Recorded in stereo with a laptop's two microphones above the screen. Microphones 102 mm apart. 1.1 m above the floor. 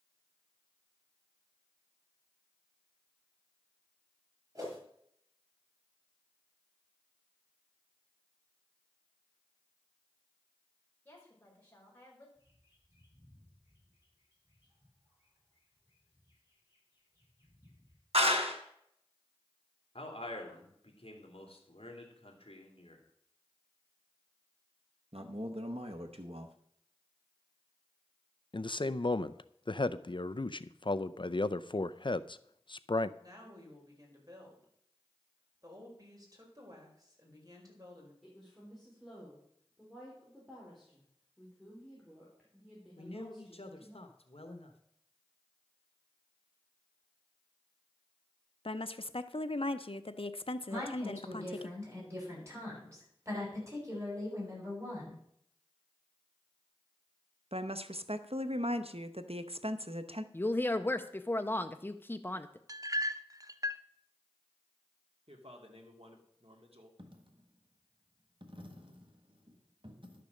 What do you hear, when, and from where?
4.5 s a whoosh: 30° right (ahead or behind), 7.5 m
11.1 s a woman speaking: 15° left (ahead or behind), 5.5 m
12.3 s a bird: 25° right (ahead or behind), 7 m
18.1 s a clap: 80° right, 3 m
19.9 s a man speaking: 70° left (ahead or behind), 3 m
25.1 s a man speaking: 75° right (ahead or behind), 0.8 m
28.5 s a man speaking: 50° left (ahead or behind), 0.5 m
33.2 s a woman speaking: 35° right (ahead or behind), 4.5 m
38.2 s a woman speaking: centre (ahead or behind), 4.5 m
43.0 s a man speaking: 70° left (ahead or behind), 1.1 m
48.6 s a woman speaking: 65° left (ahead or behind), 0.6 m
50.7 s a woman speaking: 30° right (ahead or behind), 8 m
57.5 s a woman speaking: 75° right (ahead or behind), 0.8 m
60.3 s a woman speaking: 20° left (ahead or behind), 0.5 m
62.7 s a clink: 35° right (ahead or behind), 0.6 m
65.3 s a man speaking: 75° right (ahead or behind), 2 m
67.0 s a dropped coin: 55° right (ahead or behind), 1.4 m